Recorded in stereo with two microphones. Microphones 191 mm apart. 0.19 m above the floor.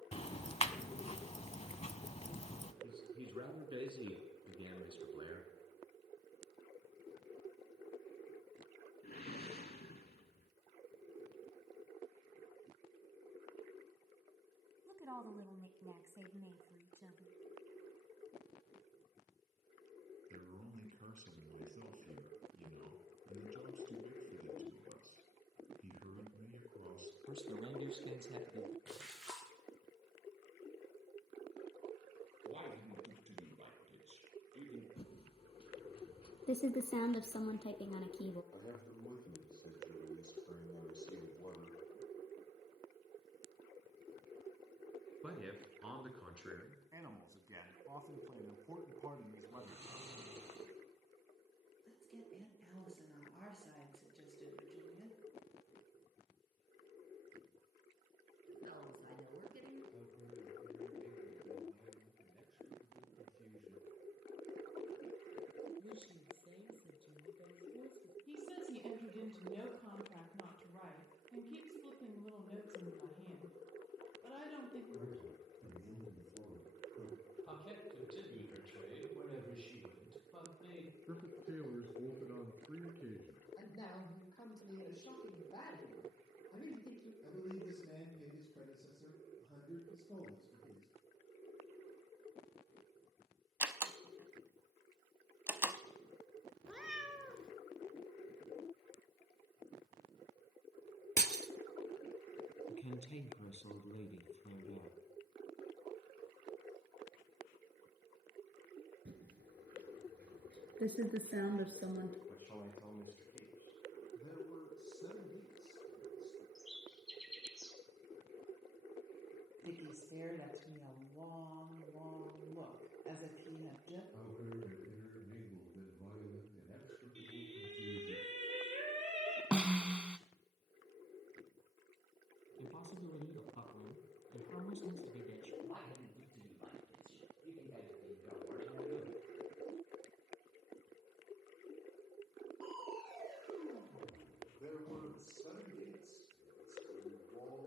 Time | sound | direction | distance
0.1 | ticking | 35° left (ahead or behind) | 0.7 m
2.8 | a man speaking | 25° right (ahead or behind) | 2 m
9.0 | a whoosh | 55° left (ahead or behind) | 0.6 m
14.9 | a woman speaking | 15° right (ahead or behind) | 1.1 m
20.3 | a man speaking | 45° right (ahead or behind) | 2.5 m
27.3 | a man speaking | 30° right (ahead or behind) | 1.1 m
28.9 | a splash | 5° right (ahead or behind) | 5.5 m
32.5 | a man speaking | 40° right (ahead or behind) | 3.5 m
35.0 | typing on a keyboard | 35° left (ahead or behind) | 0.5 m
38.5 | a man speaking | 20° left (ahead or behind) | 5.5 m
45.2 | a man speaking | 5° right (ahead or behind) | 2 m
46.9 | a man speaking | 15° right (ahead or behind) | 1.4 m
49.5 | snoring | 30° right (ahead or behind) | 5.5 m
51.8 | a woman speaking | centre (ahead or behind) | 4.5 m
58.5 | a woman speaking | 50° right (ahead or behind) | 2.5 m
59.9 | a man speaking | 5° right (ahead or behind) | 3.5 m
65.8 | a woman speaking | 30° right (ahead or behind) | 3 m
68.3 | a woman speaking | 5° left (ahead or behind) | 5.5 m
74.9 | a man speaking | 20° right (ahead or behind) | 9.5 m
77.4 | a man speaking | 5° left (ahead or behind) | 6.5 m
81.1 | a man speaking | 10° right (ahead or behind) | 1.8 m
83.6 | a man speaking | 20° left (ahead or behind) | 7.5 m
87.2 | a man speaking | 5° left (ahead or behind) | 5.5 m
93.6 | a door slam | 10° right (ahead or behind) | 0.7 m
96.7 | a cat meowing | 5° right (ahead or behind) | 1.6 m
101.2 | breaking glass | 60° right (ahead or behind) | 0.6 m
102.7 | a woman speaking | 40° left (ahead or behind) | 1.6 m
109.0 | typing on a keyboard | 70° right (ahead or behind) | 1.4 m
112.3 | a man speaking | 10° left (ahead or behind) | 7 m
114.2 | a man speaking | 25° left (ahead or behind) | 1.9 m
116.5 | a bird | centre (ahead or behind) | 1.9 m
119.6 | a woman speaking | 15° right (ahead or behind) | 5 m
124.1 | a man speaking | 10° left (ahead or behind) | 5 m
127.2 | singing | 40° right (ahead or behind) | 2.5 m
129.5 | a snare drum | 5° right (ahead or behind) | 0.6 m
132.6 | a man speaking | 40° left (ahead or behind) | 1.8 m
135.6 | a man speaking | 10° left (ahead or behind) | 6.5 m
142.6 | crushing | 5° right (ahead or behind) | 6.5 m
144.5 | a man speaking | 15° left (ahead or behind) | 10 m